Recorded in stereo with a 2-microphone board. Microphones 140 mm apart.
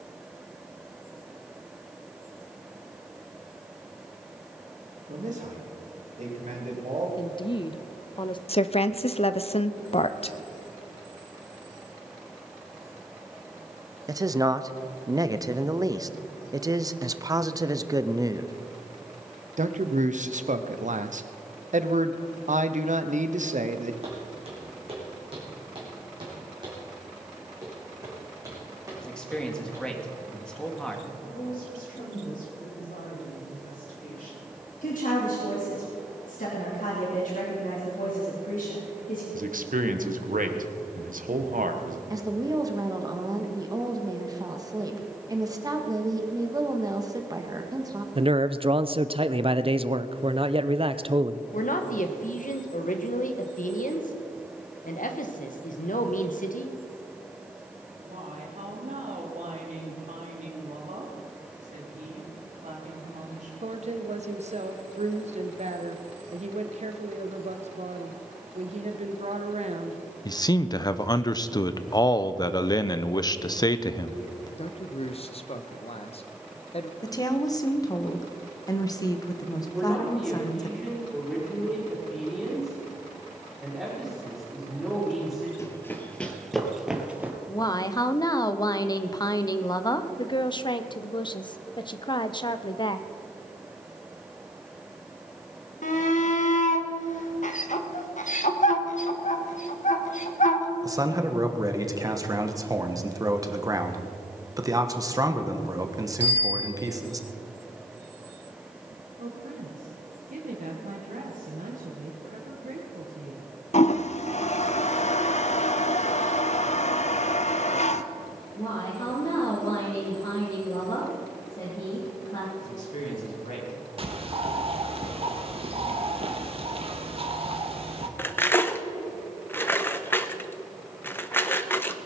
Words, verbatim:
Indeed. Honest- Sir Francis Levison, Bart. It is not negative in the least. It is as positive as good news. Doctor Bruce spoke at last. Edward, I do not need to say that... His experience is great. His whole heart. Two childish voices. Stepan Arkadyevich recognized the voices of Grisha. His... his experience is great. In his whole heart. As the wheels rattled on, the old man fell asleep, and the stout lady made little Nell sit by her and talk. The nerves, drawn so tightly by the day's work, were not yet relaxed wholly. Were not the Ephesians originally Athenians? And Ephesus is no mean city? Why, how now, whining, pining lover, said he, clapping him on the shoulder. Thornton was himself bruised and battered, and he went carefully over Buck's body. When he had been brought around, he seemed to have understood all that Olenin wished to say to him. Doctor Bruce spoke at last. Ed- the tale was soon told and received with the most flattering silence. Originally Athenians, and Ephesus is no mean city. Why, how now, whining, pining lover? The girl shrank to the bushes, but she cried sharply back. The son had a rope ready to cast round its horns and throw it to the ground, but the ox was stronger than the rope and soon tore it in pieces. Oh, Prince, give me back my dress, and I shall be forever grateful to you. Why, how now, whining, pining lover? Said he, clapping. His experience is great.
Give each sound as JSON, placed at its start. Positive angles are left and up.
{"t": 5.1, "sound": "a man speaking", "side_deg": -60, "distance_m": 3.0}
{"t": 7.2, "sound": "a woman speaking", "side_deg": 35, "distance_m": 0.5}
{"t": 8.5, "sound": "a woman speaking", "side_deg": 45, "distance_m": 0.6}
{"t": 14.1, "sound": "a man speaking", "side_deg": -25, "distance_m": 0.6}
{"t": 19.6, "sound": "a man speaking", "side_deg": -60, "distance_m": 0.8}
{"t": 24.0, "sound": "footsteps", "side_deg": -50, "distance_m": 4.0}
{"t": 29.0, "sound": "a man speaking", "side_deg": 5, "distance_m": 2.0}
{"t": 31.2, "sound": "a woman speaking", "side_deg": 75, "distance_m": 5.5}
{"t": 34.8, "sound": "a woman speaking", "side_deg": 70, "distance_m": 2.5}
{"t": 39.3, "sound": "a man speaking", "side_deg": -75, "distance_m": 1.2}
{"t": 42.1, "sound": "a woman speaking", "side_deg": -25, "distance_m": 1.5}
{"t": 48.1, "sound": "a man speaking", "side_deg": -40, "distance_m": 0.5}
{"t": 51.5, "sound": "a man speaking", "side_deg": 70, "distance_m": 1.5}
{"t": 57.9, "sound": "a woman speaking", "side_deg": -60, "distance_m": 3.5}
{"t": 63.6, "sound": "a woman speaking", "side_deg": -50, "distance_m": 1.2}
{"t": 70.2, "sound": "a man speaking", "side_deg": 30, "distance_m": 0.6}
{"t": 74.6, "sound": "a man speaking", "side_deg": 45, "distance_m": 1.0}
{"t": 77.0, "sound": "a woman speaking", "side_deg": 30, "distance_m": 1.1}
{"t": 79.7, "sound": "a man speaking", "side_deg": 0, "distance_m": 5.5}
{"t": 85.6, "sound": "running footsteps", "side_deg": 20, "distance_m": 1.7}
{"t": 87.4, "sound": "a woman speaking", "side_deg": 30, "distance_m": 0.8}
{"t": 90.2, "sound": "a woman speaking", "side_deg": 35, "distance_m": 0.7}
{"t": 95.8, "sound": "a shout", "side_deg": 65, "distance_m": 1.4}
{"t": 100.8, "sound": "a man speaking", "side_deg": -25, "distance_m": 1.2}
{"t": 106.2, "sound": "a bicycle bell", "side_deg": 50, "distance_m": 5.5}
{"t": 109.2, "sound": "a woman speaking", "side_deg": -75, "distance_m": 1.7}
{"t": 113.7, "sound": "a toilet flushing", "side_deg": 55, "distance_m": 0.5}
{"t": 118.5, "sound": "a woman speaking", "side_deg": 35, "distance_m": 3.5}
{"t": 122.6, "sound": "a man speaking", "side_deg": 60, "distance_m": 5.5}
{"t": 124.0, "sound": "a bird", "side_deg": -45, "distance_m": 1.1}
{"t": 128.2, "sound": "cutlery clinking", "side_deg": 15, "distance_m": 0.7}